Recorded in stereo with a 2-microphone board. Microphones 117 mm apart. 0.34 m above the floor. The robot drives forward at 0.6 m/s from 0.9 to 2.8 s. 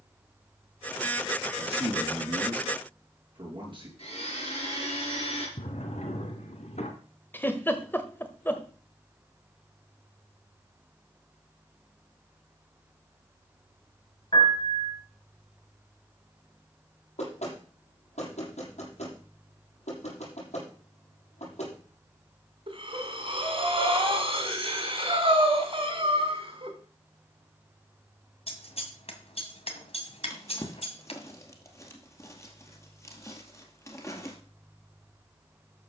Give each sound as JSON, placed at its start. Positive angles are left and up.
{"t": 1.6, "sound": "a man speaking", "side_deg": -50, "distance_m": 4.0}
{"t": 4.0, "sound": "a blender", "side_deg": 55, "distance_m": 5.0}
{"t": 5.6, "sound": "a drawer", "side_deg": 75, "distance_m": 1.9}
{"t": 7.3, "sound": "a giggle", "side_deg": 20, "distance_m": 1.2}
{"t": 14.3, "sound": "a piano", "side_deg": 45, "distance_m": 6.0}
{"t": 17.2, "sound": "knocking", "side_deg": 75, "distance_m": 6.0}
{"t": 22.7, "sound": "breathing", "side_deg": -50, "distance_m": 2.0}
{"t": 28.5, "sound": "scissors", "side_deg": 60, "distance_m": 1.9}
{"t": 30.3, "sound": "a drawer", "side_deg": 25, "distance_m": 2.5}